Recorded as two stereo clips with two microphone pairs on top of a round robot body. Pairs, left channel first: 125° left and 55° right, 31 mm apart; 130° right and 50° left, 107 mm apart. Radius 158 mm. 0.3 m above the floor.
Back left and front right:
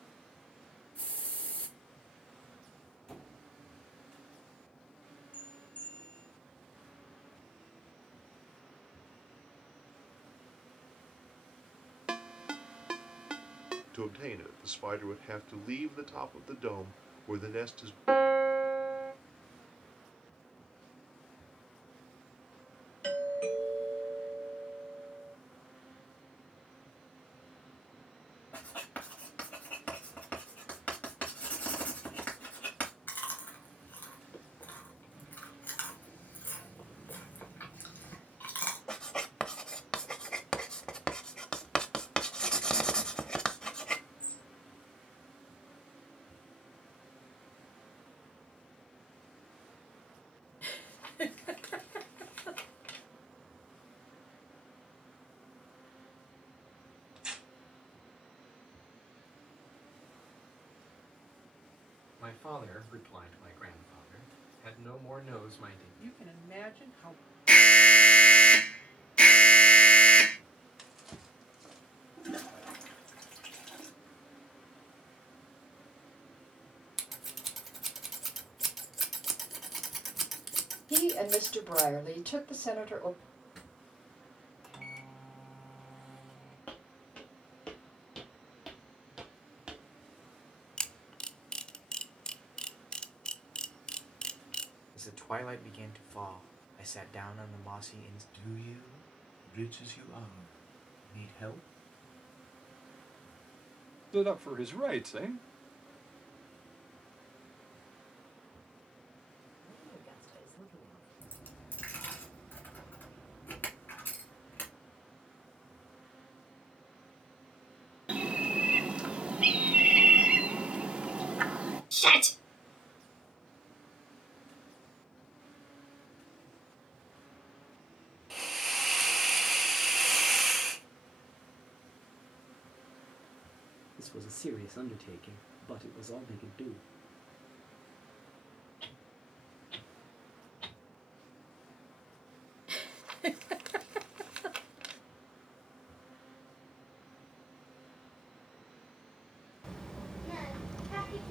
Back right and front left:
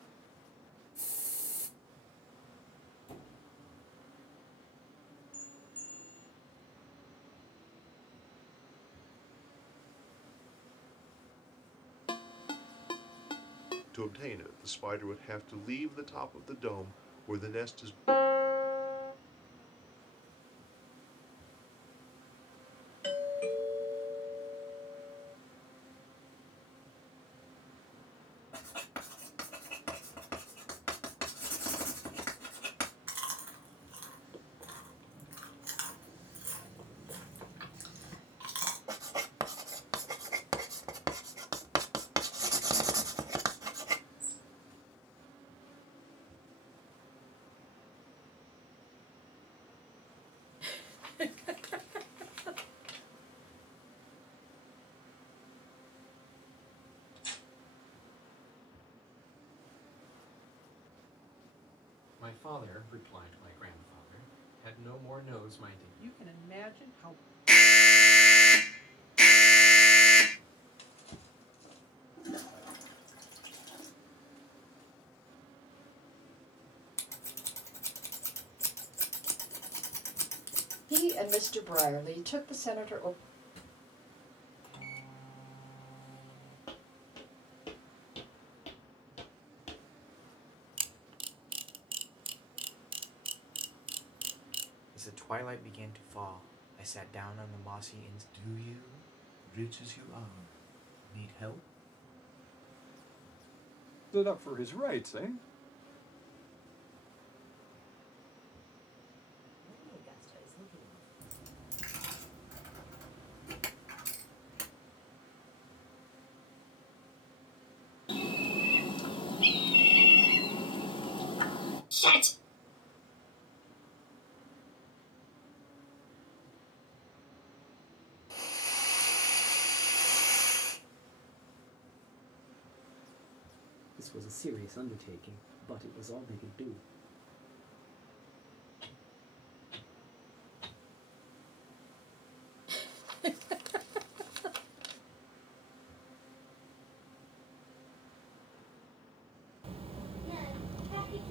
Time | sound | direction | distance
0.9 | a hiss | 170° left | 3 m
3.1 | a squeak | 165° right | 1.6 m
5.3 | a bell | 155° left | 1.5 m
12.1 | a ringtone | 120° right | 0.6 m
13.9 | a man speaking | 45° right | 1.1 m
18.1 | a piano | 120° right | 1.1 m
23.0 | a doorbell | 165° left | 2 m
28.5 | writing | 165° left | 3.5 m
33.1 | chewing | 120° left | 2.0 m
38.9 | writing | 90° left | 1.0 m
44.2 | a bird | 90° left | 0.6 m
50.6 | a giggle | 130° left | 1.7 m
57.1 | tearing paper | 125° right | 2 m
62.2 | a man speaking | 175° left | 3.5 m
66.0 | a woman speaking | 155° left | 2.5 m
67.5 | an alarm | 150° left | 1.1 m
70.8 | a drawer | 145° right | 1.6 m
72.2 | a toilet flushing | 175° right | 1.9 m
77.0 | scissors | 155° right | 1.6 m
80.9 | a woman speaking | 165° left | 3.5 m
83.2 | a drawer | 150° right | 3 m
84.6 | a microwave | 145° right | 1.5 m
86.7 | footsteps | 170° left | 2 m
90.8 | a camera shutter | 75° left | 0.6 m
95.0 | a man speaking | 135° left | 1.7 m
98.3 | a man speaking | 125° left | 2.5 m
104.1 | a man speaking | 125° right | 1.1 m
109.6 | a woman speaking | 135° left | 2.5 m
111.2 | a dropped coin | 115° left | 2.5 m
118.1 | a bird | 110° right | 0.8 m
121.9 | a shout | 165° right | 1.8 m
128.3 | a hiss | 155° right | 0.9 m
134.0 | a man speaking | 90° left | 1.6 m
138.8 | a whoosh | 165° left | 3.5 m
142.7 | a giggle | 5° left | 0.5 m
149.6 | a child speaking | 65° left | 0.6 m